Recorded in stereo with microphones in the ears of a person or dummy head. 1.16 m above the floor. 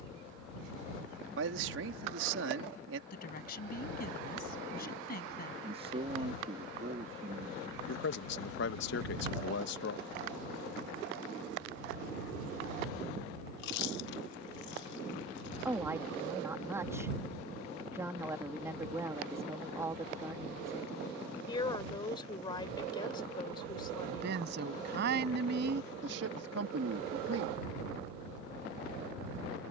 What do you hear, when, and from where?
1.4 s a man speaking: 75° right (ahead or behind)
3.1 s a woman speaking: 55° left (ahead or behind)
5.6 s a man speaking: 35° right (ahead or behind)
7.9 s a man speaking: 65° left (ahead or behind)
13.5 s chewing: 75° left (ahead or behind)
15.7 s a woman speaking: 15° right (ahead or behind)
21.5 s a woman speaking: 25° left (ahead or behind)
24.0 s a woman speaking: 65° right (ahead or behind)
26.0 s a man speaking: 80° right